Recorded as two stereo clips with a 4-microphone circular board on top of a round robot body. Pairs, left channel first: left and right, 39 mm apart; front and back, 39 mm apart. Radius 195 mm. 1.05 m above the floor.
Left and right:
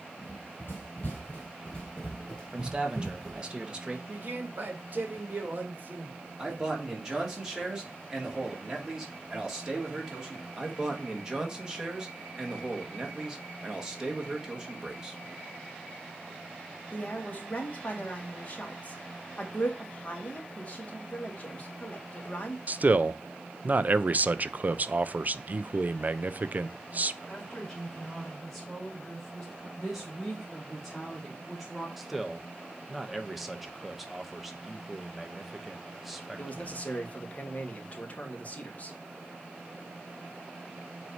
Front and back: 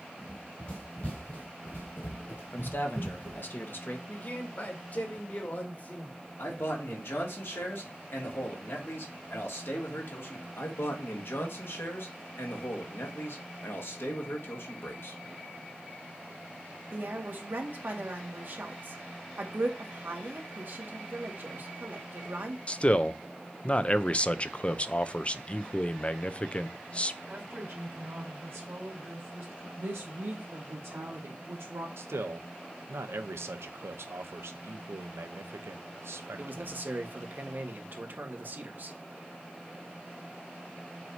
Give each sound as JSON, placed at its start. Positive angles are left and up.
{"t": 0.2, "sound": "running footsteps", "azimuth_deg": 80, "distance_m": 1.5}
{"t": 2.5, "sound": "a man speaking", "azimuth_deg": -25, "distance_m": 1.5}
{"t": 4.1, "sound": "a man speaking", "azimuth_deg": -50, "distance_m": 1.8}
{"t": 6.4, "sound": "a man speaking", "azimuth_deg": -15, "distance_m": 2.5}
{"t": 10.6, "sound": "a man speaking", "azimuth_deg": -15, "distance_m": 1.6}
{"t": 16.9, "sound": "a woman speaking", "azimuth_deg": 145, "distance_m": 1.9}
{"t": 22.7, "sound": "a man speaking", "azimuth_deg": -50, "distance_m": 0.7}
{"t": 27.3, "sound": "a woman speaking", "azimuth_deg": 175, "distance_m": 2.5}
{"t": 29.8, "sound": "a woman speaking", "azimuth_deg": 180, "distance_m": 1.2}
{"t": 32.0, "sound": "a man speaking", "azimuth_deg": 180, "distance_m": 0.7}
{"t": 36.4, "sound": "a man speaking", "azimuth_deg": 140, "distance_m": 1.4}